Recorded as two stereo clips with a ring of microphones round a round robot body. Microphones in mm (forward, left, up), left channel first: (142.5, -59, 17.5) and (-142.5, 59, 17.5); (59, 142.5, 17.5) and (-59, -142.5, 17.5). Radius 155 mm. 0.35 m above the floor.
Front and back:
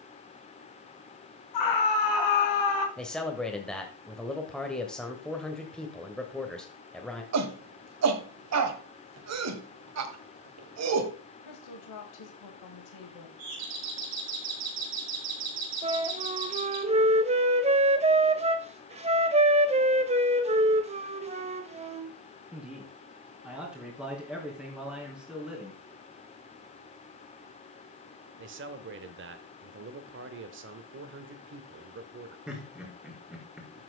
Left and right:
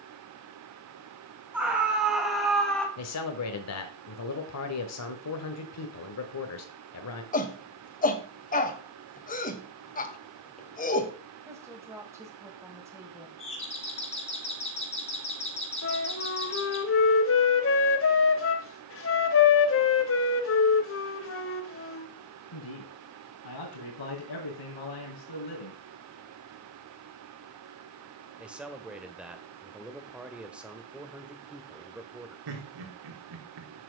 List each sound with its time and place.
1.5 s a scream: 25° right, 3 m; by 2.9 s 20° right, 1.9 m
3.0 s a man speaking: 65° left, 1.3 m
7.3 s a shout: 130° left, 1.9 m
11.4 s a woman speaking: 30° right, 1.7 m
13.4 s a doorbell: 140° left, 7 m
15.8 s a flute: 95° left, 1.4 m
22.5 s a man speaking: 70° left, 4 m
28.4 s a man speaking: 165° left, 1.0 m
32.5 s laughter: 115° right, 5 m